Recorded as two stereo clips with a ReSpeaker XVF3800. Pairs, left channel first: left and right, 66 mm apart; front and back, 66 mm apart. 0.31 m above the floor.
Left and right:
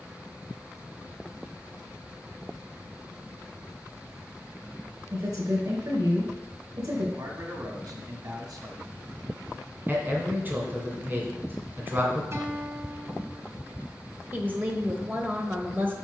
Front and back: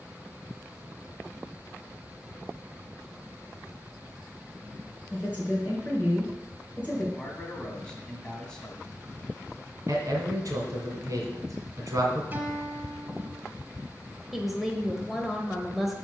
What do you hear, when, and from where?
5.1 s a woman speaking: 65° right, 4.5 m
7.2 s a man speaking: 75° right, 2 m
9.9 s a man speaking: 150° right, 2.5 m
12.3 s a guitar: 125° right, 1.2 m
14.3 s a woman speaking: 95° right, 1.3 m